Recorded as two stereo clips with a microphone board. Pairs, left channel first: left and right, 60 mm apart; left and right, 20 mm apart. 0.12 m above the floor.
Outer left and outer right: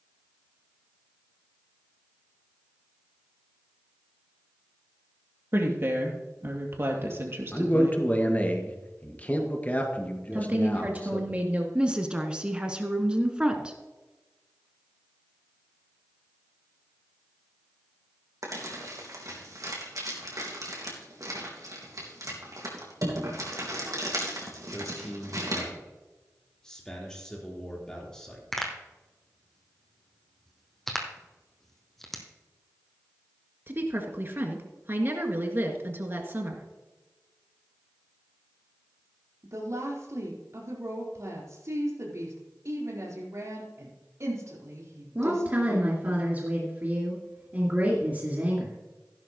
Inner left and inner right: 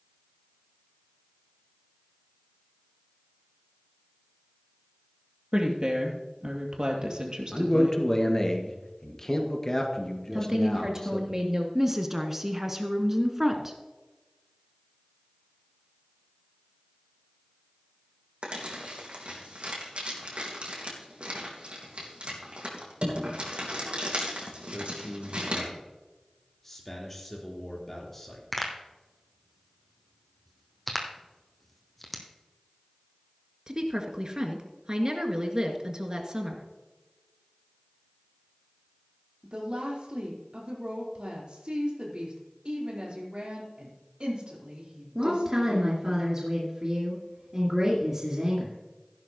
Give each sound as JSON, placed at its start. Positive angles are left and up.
{"t": 5.5, "sound": "a woman speaking", "side_deg": -40, "distance_m": 2.5}
{"t": 7.5, "sound": "a man speaking", "side_deg": 25, "distance_m": 1.8}
{"t": 10.3, "sound": "a woman speaking", "side_deg": -25, "distance_m": 2.5}
{"t": 11.8, "sound": "a woman speaking", "side_deg": -15, "distance_m": 1.1}
{"t": 18.4, "sound": "crumpling", "side_deg": -70, "distance_m": 3.5}
{"t": 24.7, "sound": "a man speaking", "side_deg": 10, "distance_m": 3.0}
{"t": 28.5, "sound": "a pop", "side_deg": 5, "distance_m": 1.7}
{"t": 33.7, "sound": "a woman speaking", "side_deg": -40, "distance_m": 1.8}
{"t": 39.4, "sound": "a woman speaking", "side_deg": -55, "distance_m": 4.0}
{"t": 45.1, "sound": "a woman speaking", "side_deg": -30, "distance_m": 2.0}